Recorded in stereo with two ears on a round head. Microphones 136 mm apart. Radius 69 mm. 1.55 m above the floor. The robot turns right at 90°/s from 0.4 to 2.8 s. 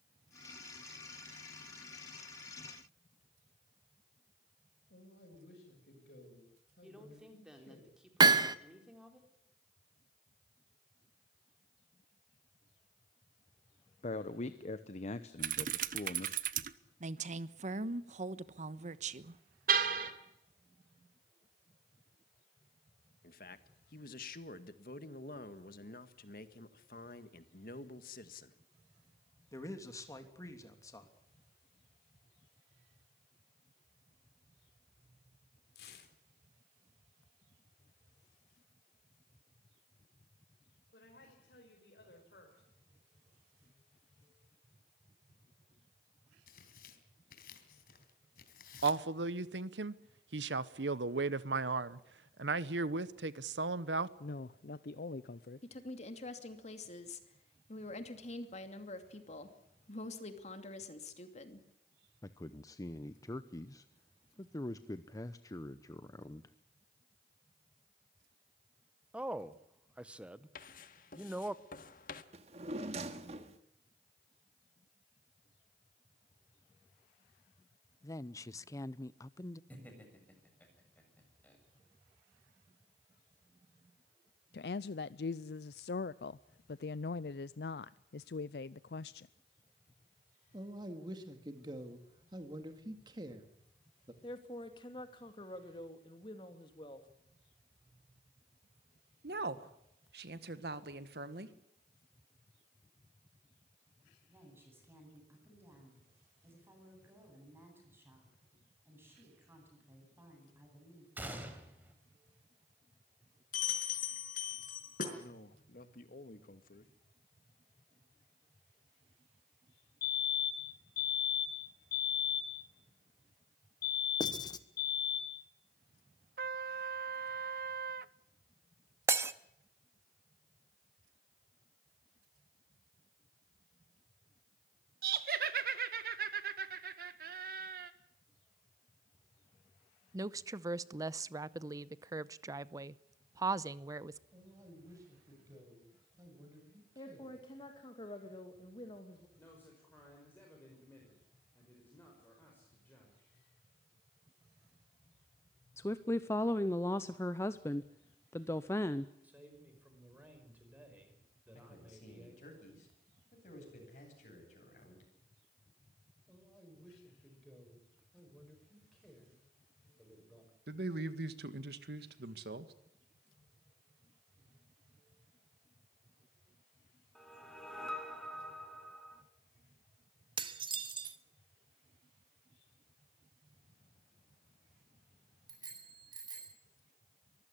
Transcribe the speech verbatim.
You don't think then that the keeper knows anything of it? About a week after the accident at the school, Miss Maintain firm hold upon virtue. In fact, he was assured that voting alone was enough to make him a fine and noble citizen. There is a slight breeze outside. But I had to tell you the other first. Awful though you think him, he shall feel the weight of my arm, and I herewith take a solemn vow. No, not the only comfort. He took me to interesting places, and we were entertained by a number of people, mostly ponderous and stupid. I couldn't see any turkeys, but there was good pasturage around. Oh, I said, you know, a Then she scanned me up and down. To answer that Jesus is historical, but the anointed is not, is to evade the question. Oh, I wish I could go. I wonder if he'd care. But therefore, I cannot conquer Ruggido and win all his wealth. No, she answered loudly and firmly. Then she scanned me up and down, as if I were a girl in a mantle shop, and she contemplated buying either me. No, not the only comfort. Noakes traversed less rapidly the curved driveway, pausing where it was. Oh, I wish I could go. I wonder if you Therefore, I cannot conquer Ruggido and win all his. No such crime has ever been committed, and it is not for us to judge. Swiftly following the loss of her husband, the Dauphin. Saved me from the rain today, that I, I may see any turkeys, but there was good pasturage around. Oh, I wish I could go. I wonder if you care. Did they leave these two industries to themselves?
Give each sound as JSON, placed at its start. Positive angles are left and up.
{"t": 4.9, "sound": "a man speaking", "side_deg": 80, "distance_m": 7.5}
{"t": 6.8, "sound": "a woman speaking", "side_deg": -5, "distance_m": 4.0}
{"t": 8.2, "sound": "hammering", "side_deg": -25, "distance_m": 0.8}
{"t": 14.0, "sound": "a man speaking", "side_deg": 45, "distance_m": 1.0}
{"t": 15.4, "sound": "typing on a keyboard", "side_deg": -55, "distance_m": 0.9}
{"t": 17.0, "sound": "a woman speaking", "side_deg": -50, "distance_m": 1.1}
{"t": 19.7, "sound": "a car horn", "side_deg": -65, "distance_m": 2.5}
{"t": 23.2, "sound": "a man speaking", "side_deg": 60, "distance_m": 1.7}
{"t": 29.5, "sound": "a man speaking", "side_deg": 20, "distance_m": 3.0}
{"t": 35.8, "sound": "tearing paper", "side_deg": 75, "distance_m": 3.5}
{"t": 40.9, "sound": "a woman speaking", "side_deg": 85, "distance_m": 5.0}
{"t": 46.5, "sound": "tearing paper", "side_deg": 65, "distance_m": 3.0}
{"t": 48.8, "sound": "a man speaking", "side_deg": -80, "distance_m": 1.0}
{"t": 54.2, "sound": "a man speaking", "side_deg": 70, "distance_m": 0.7}
{"t": 55.6, "sound": "a woman speaking", "side_deg": 50, "distance_m": 2.5}
{"t": 62.2, "sound": "a man speaking", "side_deg": 25, "distance_m": 0.8}
{"t": 69.1, "sound": "a man speaking", "side_deg": -10, "distance_m": 1.1}
{"t": 70.5, "sound": "writing", "side_deg": 60, "distance_m": 1.5}
{"t": 72.3, "sound": "a drawer", "side_deg": -40, "distance_m": 1.8}
{"t": 78.0, "sound": "a woman speaking", "side_deg": 20, "distance_m": 0.7}
{"t": 79.7, "sound": "laughter", "side_deg": 10, "distance_m": 7.5}
{"t": 84.5, "sound": "a woman speaking", "side_deg": 75, "distance_m": 0.5}
{"t": 90.5, "sound": "a man speaking", "side_deg": -25, "distance_m": 2.0}
{"t": 94.2, "sound": "a man speaking", "side_deg": 30, "distance_m": 2.5}
{"t": 99.2, "sound": "a woman speaking", "side_deg": -70, "distance_m": 1.8}
{"t": 104.3, "sound": "a woman speaking", "side_deg": -15, "distance_m": 9.5}
{"t": 111.2, "sound": "a gunshot", "side_deg": -10, "distance_m": 3.0}
{"t": 113.5, "sound": "a bell", "side_deg": 60, "distance_m": 4.5}
{"t": 115.2, "sound": "a man speaking", "side_deg": 65, "distance_m": 1.8}
{"t": 120.0, "sound": "a fire alarm", "side_deg": 65, "distance_m": 5.5}
{"t": 124.2, "sound": "writing", "side_deg": 30, "distance_m": 1.4}
{"t": 126.4, "sound": "a trumpet", "side_deg": -60, "distance_m": 0.6}
{"t": 129.1, "sound": "breaking glass", "side_deg": -20, "distance_m": 0.9}
{"t": 135.0, "sound": "laughter", "side_deg": -70, "distance_m": 1.8}
{"t": 140.1, "sound": "a woman speaking", "side_deg": -25, "distance_m": 0.7}
{"t": 144.3, "sound": "a man speaking", "side_deg": -25, "distance_m": 9.0}
{"t": 146.9, "sound": "a man speaking", "side_deg": 35, "distance_m": 2.5}
{"t": 149.4, "sound": "a man speaking", "side_deg": 15, "distance_m": 5.5}
{"t": 155.8, "sound": "a woman speaking", "side_deg": 15, "distance_m": 0.7}
{"t": 159.2, "sound": "a man speaking", "side_deg": -10, "distance_m": 5.5}
{"t": 161.5, "sound": "a man speaking", "side_deg": 55, "distance_m": 10.0}
{"t": 166.3, "sound": "a man speaking", "side_deg": 0, "distance_m": 8.0}
{"t": 170.7, "sound": "a man speaking", "side_deg": -80, "distance_m": 1.7}
{"t": 177.2, "sound": "a whoosh", "side_deg": 5, "distance_m": 2.5}
{"t": 180.4, "sound": "dishes clattering", "side_deg": -35, "distance_m": 1.5}
{"t": 185.5, "sound": "a bicycle bell", "side_deg": -30, "distance_m": 9.5}